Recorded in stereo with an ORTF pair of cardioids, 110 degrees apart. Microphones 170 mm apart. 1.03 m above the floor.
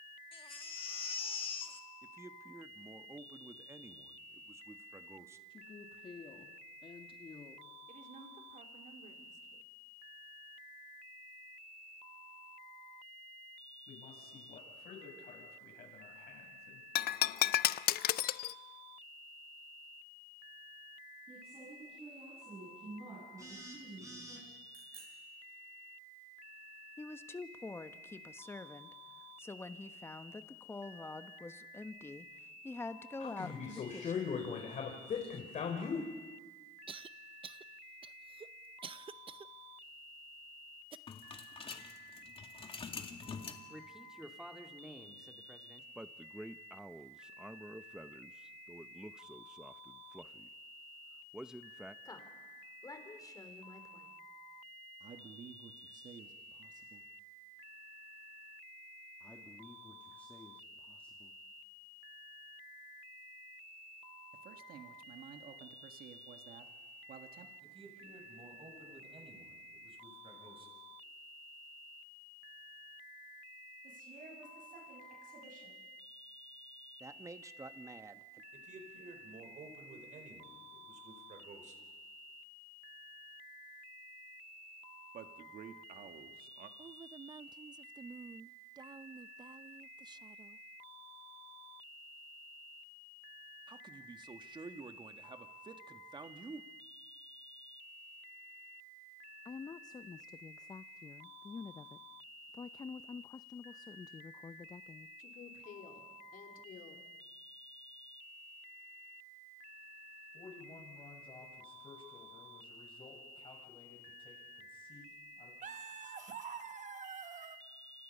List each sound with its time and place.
0.3 s a baby crying: 30° left, 1.5 m
2.0 s a man speaking: 15° right, 1.4 m
5.5 s a woman speaking: 30° left, 1.9 m
7.9 s a woman speaking: 45° right, 3.5 m
13.9 s a man speaking: 65° left, 8.5 m
16.9 s breaking glass: 60° left, 0.5 m
21.3 s a woman speaking: 35° right, 9 m
23.4 s a phone buzzing: 20° right, 5.5 m
24.7 s a bicycle bell: 65° right, 9.5 m
27.0 s a woman speaking: 15° left, 1.3 m
33.2 s a man speaking: 45° left, 3.5 m
36.9 s a cough: 35° right, 0.6 m
41.1 s a rattle: 30° left, 2 m
43.7 s a man speaking: 5° right, 2.5 m
46.0 s a man speaking: 5° right, 0.6 m
52.0 s a woman speaking: 20° left, 4 m
55.0 s a man speaking: 50° right, 1.7 m
59.2 s a man speaking: 10° left, 2.5 m
64.3 s a man speaking: 60° right, 1.8 m
67.6 s a man speaking: 35° right, 6.5 m
73.8 s a woman speaking: 50° right, 7 m
77.0 s a man speaking: 20° right, 1.2 m
78.5 s a man speaking: 50° right, 4.5 m
85.1 s a man speaking: 55° right, 1.8 m
86.8 s a woman speaking: 25° right, 0.6 m
93.7 s a man speaking: 25° right, 1.7 m
99.5 s a woman speaking: 20° left, 0.5 m
105.2 s a woman speaking: 55° left, 3.5 m
110.3 s a man speaking: 30° left, 6.5 m
115.6 s laughter: 45° right, 1.3 m